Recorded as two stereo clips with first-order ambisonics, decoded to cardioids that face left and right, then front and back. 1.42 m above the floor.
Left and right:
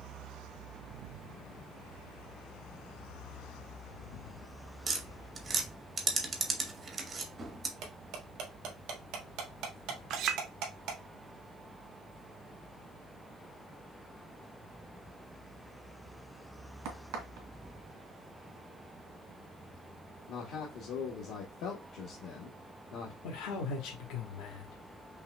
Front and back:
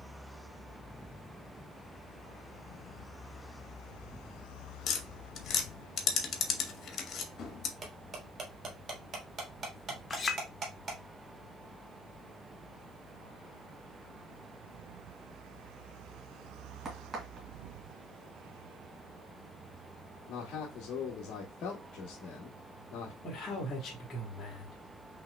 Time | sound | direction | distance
4.9 | tapping | 30° right | 0.9 m
7.8 | cutlery clinking | 120° right | 1.5 m
10.1 | a clink | 70° right | 0.6 m
16.9 | a crack | 110° right | 2 m
20.3 | a man speaking | 50° left | 0.9 m
23.2 | a man speaking | 75° left | 1.5 m